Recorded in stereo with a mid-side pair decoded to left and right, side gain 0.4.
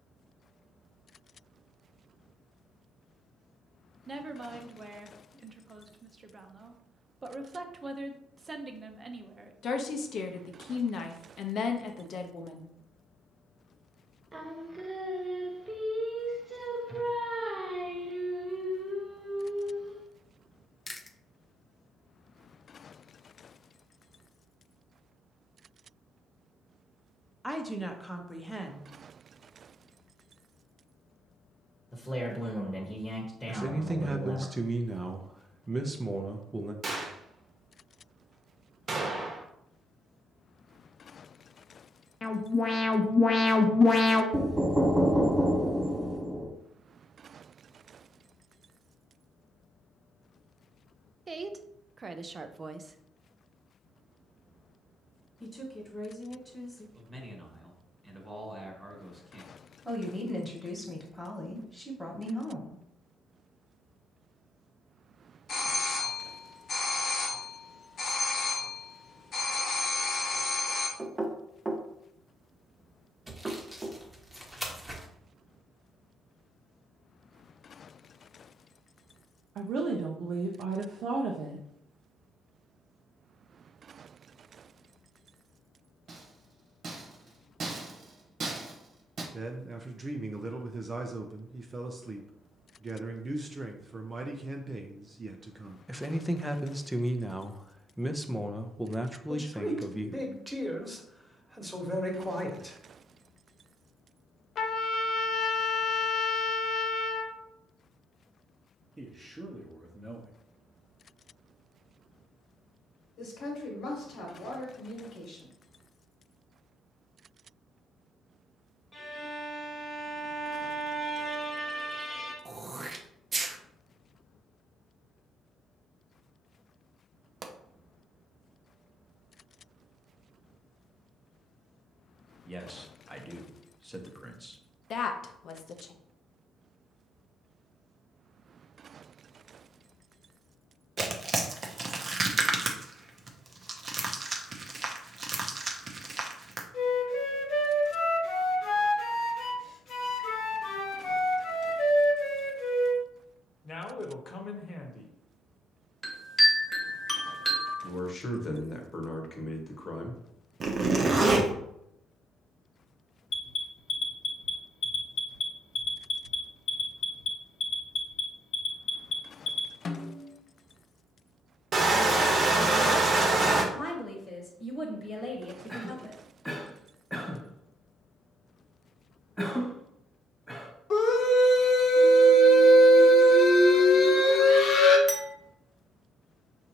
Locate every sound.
4.1 s a woman speaking: 35° right, 0.7 m
9.6 s a woman speaking: 65° left, 0.7 m
14.3 s singing: 25° right, 0.7 m
20.9 s chewing: 20° left, 0.6 m
27.4 s a woman speaking: straight ahead, 0.8 m
31.9 s a man speaking: 15° left, 1.1 m
33.5 s a man speaking: 25° right, 0.6 m
36.8 s a gunshot: 55° right, 1.0 m
42.2 s an alarm: 35° left, 0.7 m
44.3 s knocking: 10° right, 1.7 m
51.3 s a woman speaking: 35° right, 0.5 m
55.4 s a woman speaking: 5° right, 1.5 m
56.9 s a man speaking: 20° right, 1.6 m
59.9 s a woman speaking: straight ahead, 1.4 m
65.5 s a doorbell: 60° left, 1.1 m
71.0 s knocking: 25° right, 0.6 m
73.3 s sawing: 10° right, 1.2 m
79.5 s a woman speaking: 70° right, 0.6 m
86.1 s a rattle: 60° right, 1.2 m
89.3 s a man speaking: 35° right, 0.5 m
95.9 s a man speaking: 5° right, 0.5 m
99.3 s a man speaking: 5° right, 1.3 m
104.5 s a trumpet: 65° left, 0.7 m
109.0 s a man speaking: 20° right, 1.0 m
113.2 s a woman speaking: 65° left, 1.3 m
118.9 s a violin: straight ahead, 1.0 m
122.5 s throat clearing: 35° right, 0.7 m
127.4 s a pop: 50° right, 0.6 m
132.5 s a man speaking: 5° right, 0.9 m
134.9 s a woman speaking: 65° left, 0.6 m
141.0 s tearing paper: 40° right, 0.7 m
146.7 s a flute: 60° left, 1.1 m
153.6 s a man speaking: 50° left, 1.1 m
156.0 s a chime: 15° right, 1.5 m
157.8 s a man speaking: 40° left, 1.1 m
160.6 s a zipper: 55° right, 0.9 m
163.3 s an alarm: 65° left, 1.1 m
169.8 s a snare drum: 50° left, 0.5 m
171.7 s crushing: 50° right, 1.0 m
173.7 s a woman speaking: 45° left, 1.2 m
175.7 s a cough: 5° right, 1.5 m
180.9 s a scream: 60° left, 1.1 m
185.1 s a clink: straight ahead, 1.0 m